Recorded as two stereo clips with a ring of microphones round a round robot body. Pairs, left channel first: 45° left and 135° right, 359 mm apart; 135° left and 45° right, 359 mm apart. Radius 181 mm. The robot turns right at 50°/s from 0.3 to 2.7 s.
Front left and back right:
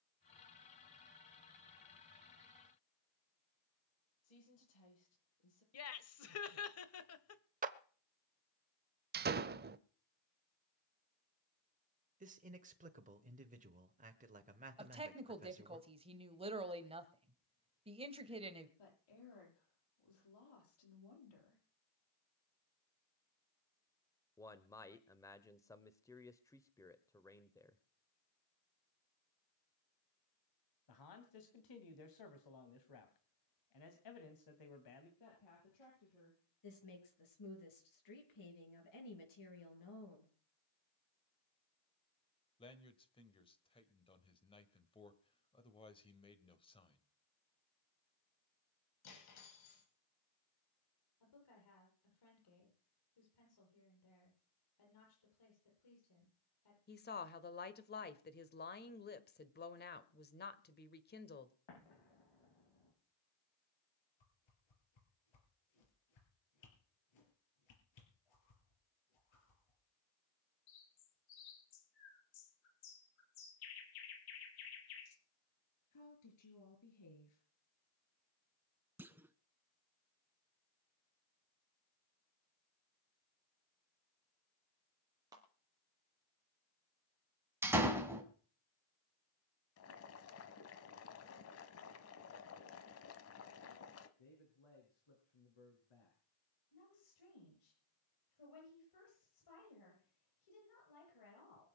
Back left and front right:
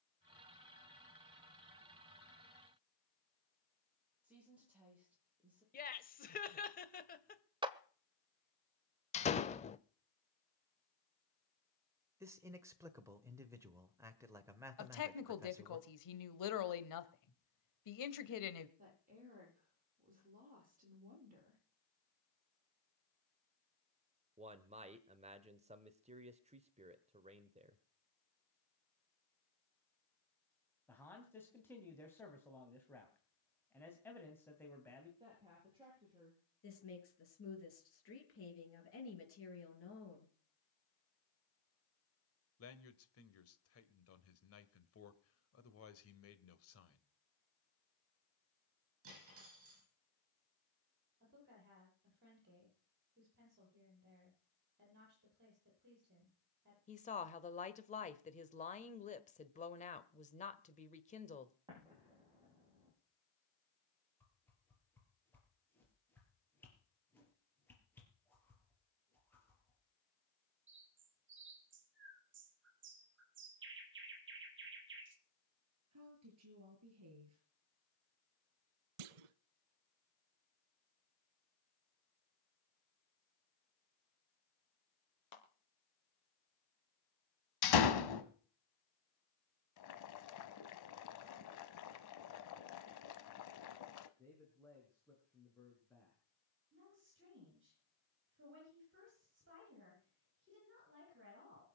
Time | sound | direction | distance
4.2 | a woman speaking | 40° left | 8.5 m
5.7 | laughter | 75° left | 1.3 m
7.6 | a clap | 105° right | 1.0 m
9.1 | a door slam | 170° right | 0.7 m
12.2 | a man speaking | 115° right | 1.1 m
14.8 | a woman speaking | 155° left | 1.3 m
18.8 | a woman speaking | 25° left | 10 m
24.4 | a man speaking | 20° right | 0.9 m
30.9 | a man speaking | 50° left | 2.5 m
35.2 | a woman speaking | 30° left | 8 m
36.6 | a woman speaking | 80° left | 6 m
42.6 | a man speaking | 115° left | 1.7 m
49.0 | cutlery clinking | 10° left | 7.5 m
51.2 | a woman speaking | 20° left | 9.5 m
56.9 | a woman speaking | 80° left | 1.3 m
61.7 | an explosion | 30° left | 9.5 m
64.2 | a whoosh | 50° left | 5 m
70.7 | a bird | 15° left | 2.5 m
75.9 | a woman speaking | 5° left | 7 m
79.0 | a clunk | 50° right | 0.6 m
85.3 | a clap | 145° left | 3.5 m
87.6 | a door slam | 140° left | 2.5 m
89.8 | boiling | 95° left | 1.2 m
94.2 | a man speaking | 50° left | 5 m
96.7 | a woman speaking | 15° left | 8.5 m